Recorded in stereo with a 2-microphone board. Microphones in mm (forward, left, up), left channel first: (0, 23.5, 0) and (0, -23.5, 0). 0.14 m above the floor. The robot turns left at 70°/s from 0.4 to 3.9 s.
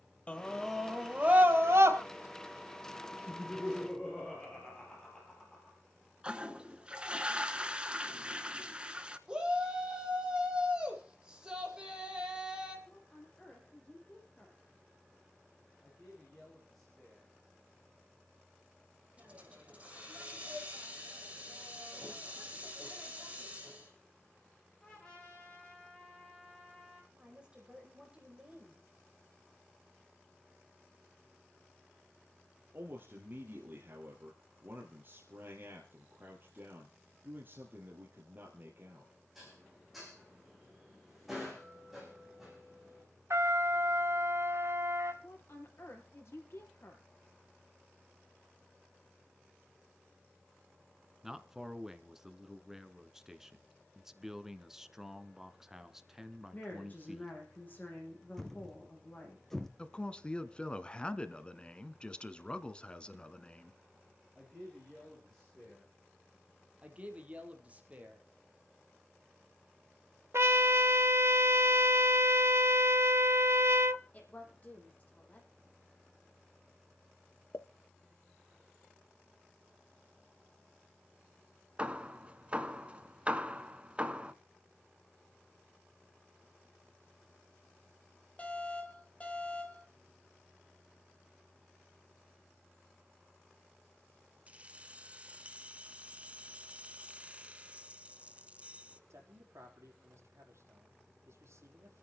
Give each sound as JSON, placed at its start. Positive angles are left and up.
{"t": 0.3, "sound": "a scream", "azimuth_deg": 25, "distance_m": 3.0}
{"t": 3.3, "sound": "laughter", "azimuth_deg": 60, "distance_m": 3.0}
{"t": 6.2, "sound": "a toilet flushing", "side_deg": -20, "distance_m": 1.3}
{"t": 9.3, "sound": "a shout", "side_deg": -20, "distance_m": 5.0}
{"t": 12.9, "sound": "a woman speaking", "side_deg": 25, "distance_m": 3.5}
{"t": 15.8, "sound": "a man speaking", "side_deg": 0, "distance_m": 7.5}
{"t": 19.2, "sound": "a hiss", "side_deg": -25, "distance_m": 7.5}
{"t": 24.8, "sound": "a trumpet", "side_deg": 20, "distance_m": 5.0}
{"t": 27.1, "sound": "a woman speaking", "side_deg": -20, "distance_m": 8.0}
{"t": 32.7, "sound": "a man speaking", "side_deg": -45, "distance_m": 3.0}
{"t": 39.4, "sound": "dishes clattering", "side_deg": -5, "distance_m": 7.5}
{"t": 43.3, "sound": "a trumpet", "side_deg": -75, "distance_m": 1.9}
{"t": 45.2, "sound": "a woman speaking", "side_deg": 65, "distance_m": 3.5}
{"t": 51.2, "sound": "a man speaking", "side_deg": -10, "distance_m": 1.3}
{"t": 56.5, "sound": "a woman speaking", "side_deg": 35, "distance_m": 8.0}
{"t": 58.4, "sound": "a thud", "side_deg": 5, "distance_m": 1.1}
{"t": 59.8, "sound": "a man speaking", "side_deg": 20, "distance_m": 1.1}
{"t": 64.3, "sound": "a man speaking", "side_deg": 5, "distance_m": 9.0}
{"t": 66.8, "sound": "a man speaking", "side_deg": -30, "distance_m": 3.5}
{"t": 70.3, "sound": "a trumpet", "side_deg": -65, "distance_m": 0.7}
{"t": 74.1, "sound": "a woman speaking", "side_deg": 30, "distance_m": 6.0}
{"t": 77.5, "sound": "a pop", "side_deg": 75, "distance_m": 0.7}
{"t": 81.8, "sound": "hammering", "side_deg": -25, "distance_m": 1.0}
{"t": 88.4, "sound": "an alarm", "side_deg": 25, "distance_m": 3.0}
{"t": 94.5, "sound": "keys jangling", "side_deg": -25, "distance_m": 0.9}
{"t": 99.1, "sound": "a man speaking", "side_deg": -70, "distance_m": 4.5}